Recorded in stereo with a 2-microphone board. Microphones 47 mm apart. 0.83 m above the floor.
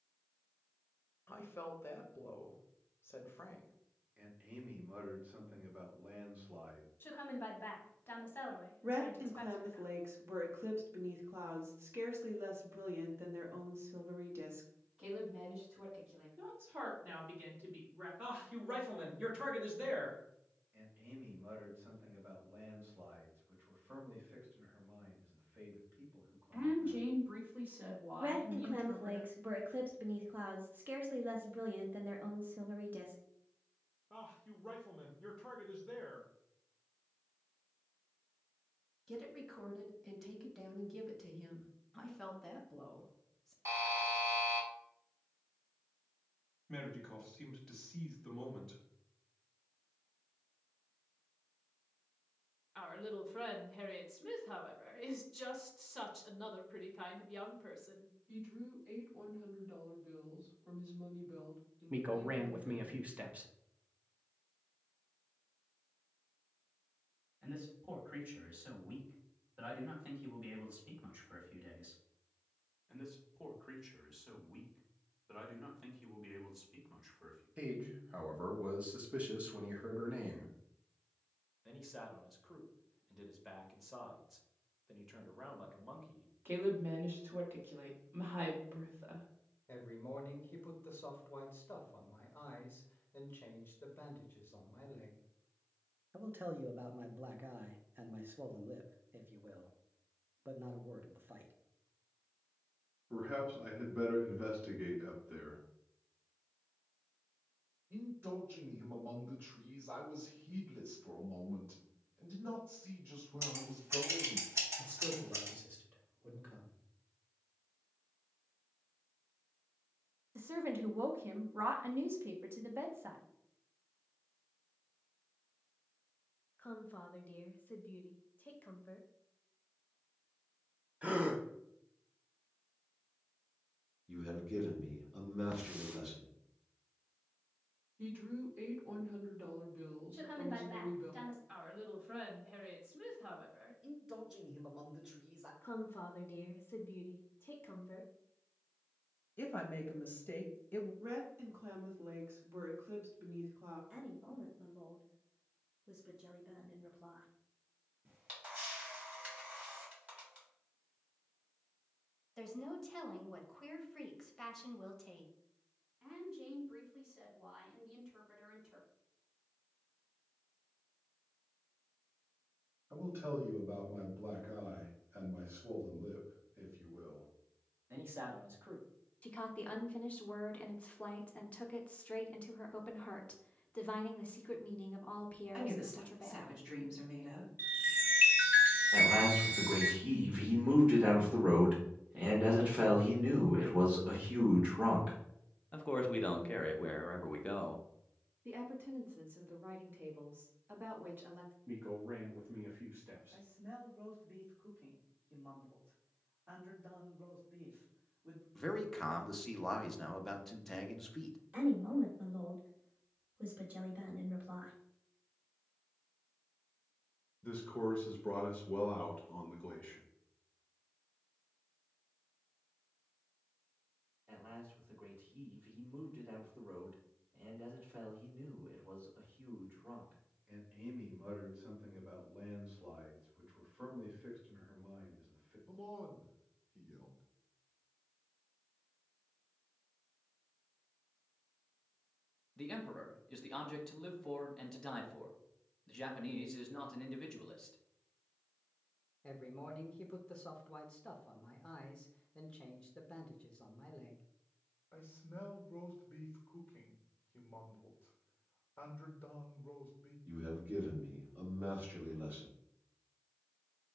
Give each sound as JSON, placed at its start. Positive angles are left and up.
{"t": 1.3, "sound": "a woman speaking", "side_deg": 55, "distance_m": 0.7}
{"t": 4.2, "sound": "a man speaking", "side_deg": -30, "distance_m": 1.0}
{"t": 7.0, "sound": "a woman speaking", "side_deg": 45, "distance_m": 0.9}
{"t": 8.8, "sound": "a woman speaking", "side_deg": -70, "distance_m": 0.9}
{"t": 15.0, "sound": "a woman speaking", "side_deg": -25, "distance_m": 2.5}
{"t": 16.4, "sound": "a woman speaking", "side_deg": -50, "distance_m": 1.8}
{"t": 18.2, "sound": "a man speaking", "side_deg": -30, "distance_m": 1.6}
{"t": 20.7, "sound": "a man speaking", "side_deg": -55, "distance_m": 1.7}
{"t": 26.5, "sound": "a woman speaking", "side_deg": -40, "distance_m": 1.2}
{"t": 28.2, "sound": "a woman speaking", "side_deg": -45, "distance_m": 0.5}
{"t": 34.1, "sound": "a man speaking", "side_deg": -5, "distance_m": 0.6}
{"t": 39.1, "sound": "a woman speaking", "side_deg": -5, "distance_m": 1.1}
{"t": 41.9, "sound": "a woman speaking", "side_deg": 10, "distance_m": 0.9}
{"t": 43.6, "sound": "a buzzer", "side_deg": -70, "distance_m": 0.8}
{"t": 46.7, "sound": "a man speaking", "side_deg": 0, "distance_m": 0.9}
{"t": 52.8, "sound": "a woman speaking", "side_deg": 0, "distance_m": 0.8}
{"t": 58.3, "sound": "a woman speaking", "side_deg": -25, "distance_m": 2.0}
{"t": 61.9, "sound": "a man speaking", "side_deg": -30, "distance_m": 0.5}
{"t": 67.4, "sound": "a man speaking", "side_deg": -40, "distance_m": 1.4}
{"t": 72.9, "sound": "a man speaking", "side_deg": -10, "distance_m": 1.0}
{"t": 77.6, "sound": "a man speaking", "side_deg": -30, "distance_m": 0.9}
{"t": 81.7, "sound": "a man speaking", "side_deg": -5, "distance_m": 0.9}
{"t": 86.5, "sound": "a woman speaking", "side_deg": -50, "distance_m": 1.2}
{"t": 89.7, "sound": "a man speaking", "side_deg": 40, "distance_m": 0.8}
{"t": 96.1, "sound": "a man speaking", "side_deg": -45, "distance_m": 0.5}
{"t": 103.1, "sound": "a man speaking", "side_deg": -35, "distance_m": 1.0}
{"t": 107.9, "sound": "a man speaking", "side_deg": -50, "distance_m": 2.5}
{"t": 113.4, "sound": "scissors", "side_deg": -85, "distance_m": 0.9}
{"t": 114.8, "sound": "a man speaking", "side_deg": -40, "distance_m": 1.7}
{"t": 120.3, "sound": "a woman speaking", "side_deg": -60, "distance_m": 0.6}
{"t": 126.6, "sound": "a woman speaking", "side_deg": 35, "distance_m": 0.6}
{"t": 131.0, "sound": "a gasp", "side_deg": -25, "distance_m": 0.6}
{"t": 134.1, "sound": "a man speaking", "side_deg": -10, "distance_m": 1.4}
{"t": 135.5, "sound": "a hiss", "side_deg": -35, "distance_m": 0.5}
{"t": 138.0, "sound": "a woman speaking", "side_deg": -40, "distance_m": 1.7}
{"t": 140.1, "sound": "a woman speaking", "side_deg": -35, "distance_m": 2.0}
{"t": 141.5, "sound": "a woman speaking", "side_deg": -20, "distance_m": 1.2}
{"t": 143.8, "sound": "a man speaking", "side_deg": -15, "distance_m": 1.7}
{"t": 145.6, "sound": "a woman speaking", "side_deg": 50, "distance_m": 0.5}
{"t": 149.4, "sound": "a woman speaking", "side_deg": 40, "distance_m": 0.6}
{"t": 151.0, "sound": "a woman speaking", "side_deg": -70, "distance_m": 1.0}
{"t": 153.9, "sound": "a woman speaking", "side_deg": -20, "distance_m": 0.8}
{"t": 158.1, "sound": "a camera shutter", "side_deg": -30, "distance_m": 1.5}
{"t": 162.4, "sound": "a woman speaking", "side_deg": 5, "distance_m": 0.8}
{"t": 166.0, "sound": "a woman speaking", "side_deg": -20, "distance_m": 2.0}
{"t": 172.9, "sound": "a man speaking", "side_deg": -60, "distance_m": 1.8}
{"t": 177.9, "sound": "a man speaking", "side_deg": -55, "distance_m": 1.0}
{"t": 179.2, "sound": "a woman speaking", "side_deg": 25, "distance_m": 0.6}
{"t": 185.5, "sound": "a woman speaking", "side_deg": -25, "distance_m": 2.0}
{"t": 187.6, "sound": "a chime", "side_deg": -45, "distance_m": 1.3}
{"t": 188.9, "sound": "a man speaking", "side_deg": -25, "distance_m": 1.3}
{"t": 195.7, "sound": "a man speaking", "side_deg": 25, "distance_m": 0.5}
{"t": 198.4, "sound": "a woman speaking", "side_deg": -50, "distance_m": 1.1}
{"t": 201.7, "sound": "a man speaking", "side_deg": -55, "distance_m": 0.9}
{"t": 203.3, "sound": "a man speaking", "side_deg": -45, "distance_m": 1.6}
{"t": 208.6, "sound": "a man speaking", "side_deg": 0, "distance_m": 0.6}
{"t": 211.5, "sound": "a woman speaking", "side_deg": -40, "distance_m": 1.3}
{"t": 217.4, "sound": "a man speaking", "side_deg": 20, "distance_m": 0.6}
{"t": 224.3, "sound": "a man speaking", "side_deg": -50, "distance_m": 1.6}
{"t": 230.5, "sound": "a man speaking", "side_deg": -25, "distance_m": 1.2}
{"t": 235.7, "sound": "a man speaking", "side_deg": -5, "distance_m": 0.8}
{"t": 242.6, "sound": "a man speaking", "side_deg": 10, "distance_m": 0.8}
{"t": 249.2, "sound": "a man speaking", "side_deg": 15, "distance_m": 0.5}
{"t": 254.9, "sound": "a man speaking", "side_deg": 35, "distance_m": 0.7}
{"t": 260.2, "sound": "a man speaking", "side_deg": -40, "distance_m": 1.5}